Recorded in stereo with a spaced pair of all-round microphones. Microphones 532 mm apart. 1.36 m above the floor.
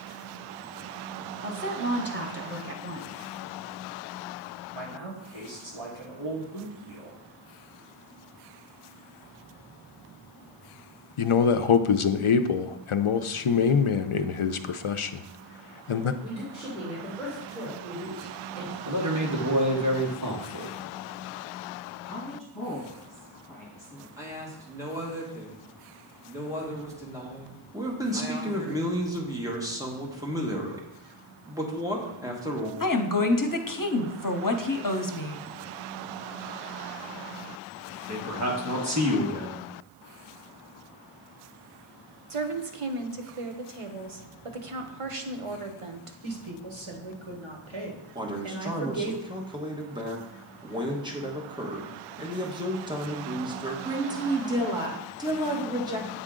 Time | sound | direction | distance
1.4 | a woman speaking | 20° right (ahead or behind) | 0.7 m
4.7 | a man speaking | 65° right (ahead or behind) | 3.5 m
11.2 | a man speaking | 70° left (ahead or behind) | 0.5 m
16.2 | a woman speaking | 5° left (ahead or behind) | 3 m
18.9 | a man speaking | 35° right (ahead or behind) | 1.1 m
22.1 | a woman speaking | 40° left (ahead or behind) | 1.9 m
24.2 | a man speaking | 5° right (ahead or behind) | 1.7 m
27.7 | a man speaking | 5° right (ahead or behind) | 1.2 m
32.8 | a woman speaking | 40° left (ahead or behind) | 0.6 m
38.1 | a man speaking | 30° right (ahead or behind) | 1.5 m
42.3 | a woman speaking | 75° right (ahead or behind) | 0.8 m
46.2 | a woman speaking | 60° right (ahead or behind) | 1.3 m
48.1 | a man speaking | 10° right (ahead or behind) | 1.2 m
53.9 | a woman speaking | 5° right (ahead or behind) | 1.3 m